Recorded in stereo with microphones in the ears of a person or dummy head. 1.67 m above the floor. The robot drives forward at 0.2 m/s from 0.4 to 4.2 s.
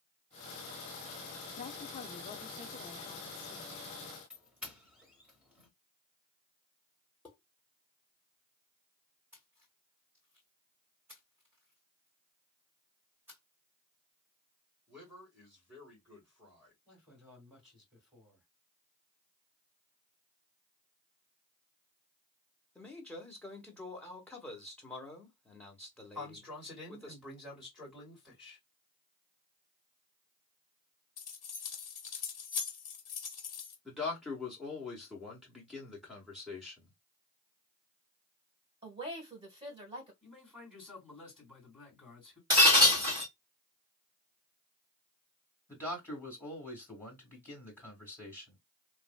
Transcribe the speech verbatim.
Là il faut arriver à faire ça. Liver is very good fried. Life went on much as before. The Major is going to draw our covers tomorrow, announced the lady. Hans draws it in with and brings out a struggling fish. The doctor was always the one to begin the conversation. Away flew the fiddler like a... You may find yourself molested by the blackguards who... The doctor was always the one to begin the conversation.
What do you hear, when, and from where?
1.6 s a woman speaking: 40° left (ahead or behind), 0.6 m; by 3.8 s 25° left (ahead or behind), 0.9 m
4.3 s a doorbell: 10° right (ahead or behind), 0.8 m
7.2 s dishes clattering: 10° left (ahead or behind), 1.4 m
9.3 s a splash: 15° right (ahead or behind), 2.5 m
14.9 s a man speaking: 10° right (ahead or behind), 1.7 m
16.9 s a man speaking: 10° right (ahead or behind), 2.5 m
22.8 s a man speaking: 5° left (ahead or behind), 1.2 m
26.1 s a man speaking: 5° right (ahead or behind), 2.5 m
31.2 s keys jangling: 40° left (ahead or behind), 0.7 m
33.9 s a man speaking: 5° right (ahead or behind), 1.1 m
38.8 s a woman speaking: 35° right (ahead or behind), 1.7 m
40.2 s a man speaking: 10° right (ahead or behind), 3 m
42.5 s breaking glass: 25° right (ahead or behind), 1.8 m
45.7 s a man speaking: 5° left (ahead or behind), 2 m